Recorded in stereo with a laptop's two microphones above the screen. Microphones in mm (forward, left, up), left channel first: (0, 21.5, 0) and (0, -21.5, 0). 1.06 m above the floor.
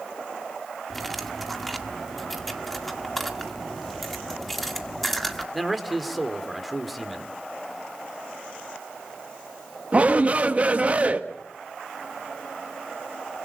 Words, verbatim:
Then rest his soul for a true seaman. Who knows this way?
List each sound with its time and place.
0.9 s cutlery clinking: 5° left (ahead or behind), 1.6 m
5.5 s a man speaking: centre (ahead or behind), 3 m
9.9 s a shout: 35° right (ahead or behind), 1.6 m